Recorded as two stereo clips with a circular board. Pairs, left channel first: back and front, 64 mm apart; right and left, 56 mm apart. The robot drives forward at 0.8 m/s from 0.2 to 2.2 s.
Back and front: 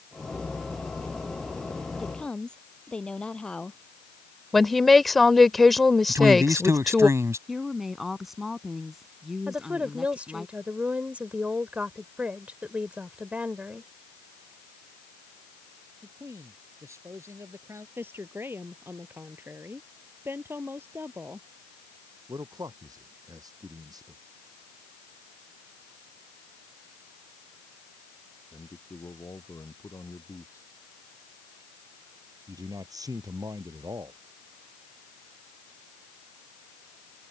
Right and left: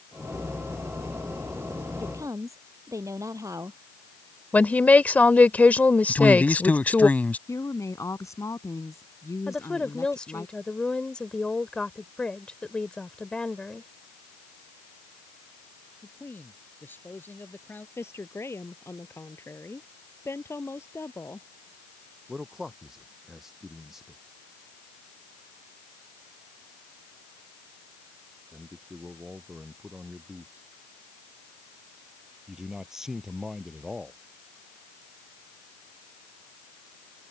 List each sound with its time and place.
2.0 s a woman speaking: 105° left
4.5 s a woman speaking: 90° right
6.1 s a man speaking: 30° right
7.5 s a woman speaking: 85° right
9.5 s a woman speaking: 40° right
16.0 s a man speaking: 40° right
18.0 s a woman speaking: 50° right
22.3 s a man speaking: 5° left
28.5 s a man speaking: 150° left
32.5 s a man speaking: 10° left